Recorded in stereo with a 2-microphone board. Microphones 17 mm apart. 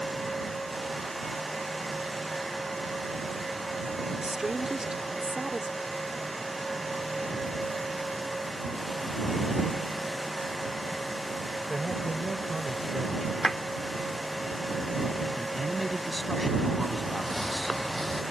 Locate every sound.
4.2 s a woman speaking: 35° right (ahead or behind)
11.7 s a man speaking: centre (ahead or behind)
13.4 s a clap: 45° left (ahead or behind)
15.4 s a man speaking: 10° left (ahead or behind)
17.2 s footsteps: 25° left (ahead or behind)